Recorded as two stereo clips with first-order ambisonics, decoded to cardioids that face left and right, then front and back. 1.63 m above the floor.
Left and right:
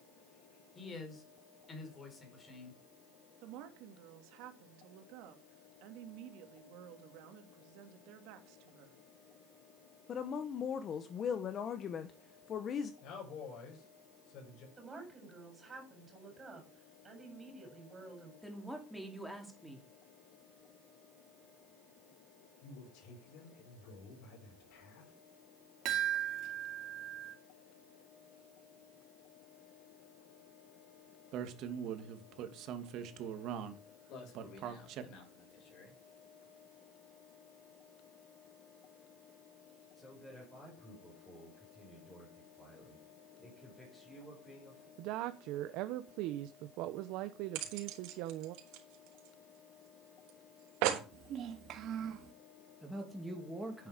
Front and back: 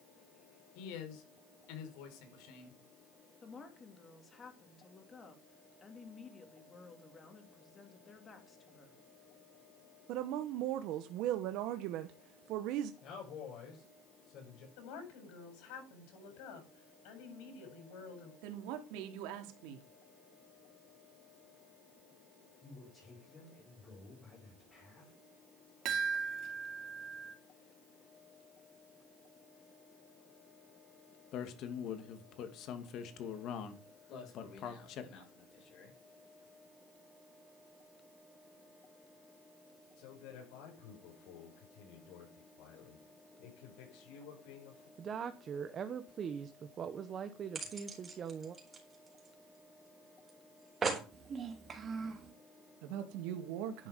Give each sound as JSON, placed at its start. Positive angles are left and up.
{"t": 0.8, "sound": "a man speaking", "azimuth_deg": 20, "distance_m": 5.0}
{"t": 3.4, "sound": "a woman speaking", "azimuth_deg": -70, "distance_m": 2.5}
{"t": 10.1, "sound": "a woman speaking", "azimuth_deg": 150, "distance_m": 1.0}
{"t": 13.0, "sound": "a man speaking", "azimuth_deg": 45, "distance_m": 7.5}
{"t": 14.8, "sound": "a woman speaking", "azimuth_deg": -15, "distance_m": 7.5}
{"t": 18.4, "sound": "a woman speaking", "azimuth_deg": 180, "distance_m": 3.0}
{"t": 22.6, "sound": "a man speaking", "azimuth_deg": 70, "distance_m": 5.0}
{"t": 25.9, "sound": "a chime", "azimuth_deg": -135, "distance_m": 2.5}
{"t": 31.3, "sound": "a man speaking", "azimuth_deg": -45, "distance_m": 2.5}
{"t": 34.1, "sound": "a man speaking", "azimuth_deg": 50, "distance_m": 7.5}
{"t": 40.0, "sound": "a man speaking", "azimuth_deg": 10, "distance_m": 5.5}
{"t": 45.0, "sound": "a woman speaking", "azimuth_deg": -115, "distance_m": 0.8}
{"t": 47.5, "sound": "keys jangling", "azimuth_deg": -105, "distance_m": 3.5}
{"t": 51.1, "sound": "a child speaking", "azimuth_deg": -125, "distance_m": 1.3}
{"t": 52.8, "sound": "a man speaking", "azimuth_deg": -175, "distance_m": 2.5}